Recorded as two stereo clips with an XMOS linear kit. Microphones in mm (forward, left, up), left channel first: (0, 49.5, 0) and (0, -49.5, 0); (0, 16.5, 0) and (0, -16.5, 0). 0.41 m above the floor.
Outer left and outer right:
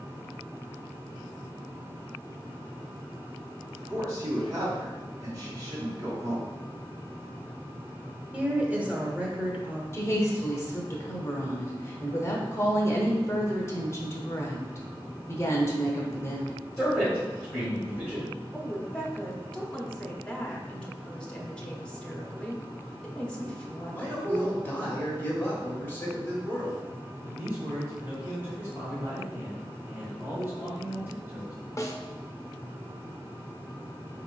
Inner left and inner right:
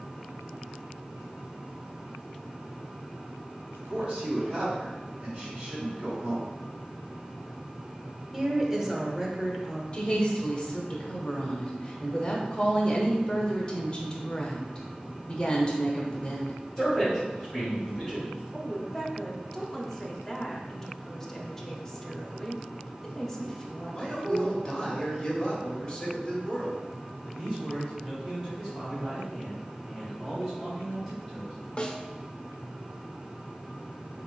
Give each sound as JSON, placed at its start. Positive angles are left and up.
{"t": 3.7, "sound": "a man speaking", "side_deg": -40, "distance_m": 1.9}
{"t": 8.3, "sound": "a woman speaking", "side_deg": -15, "distance_m": 0.9}
{"t": 9.9, "sound": "a woman speaking", "side_deg": 30, "distance_m": 1.0}
{"t": 16.8, "sound": "a man speaking", "side_deg": 5, "distance_m": 2.0}
{"t": 18.5, "sound": "a woman speaking", "side_deg": 10, "distance_m": 0.8}
{"t": 23.9, "sound": "a man speaking", "side_deg": 25, "distance_m": 1.5}
{"t": 27.2, "sound": "a man speaking", "side_deg": -20, "distance_m": 1.6}
{"t": 31.8, "sound": "a snare drum", "side_deg": 30, "distance_m": 0.5}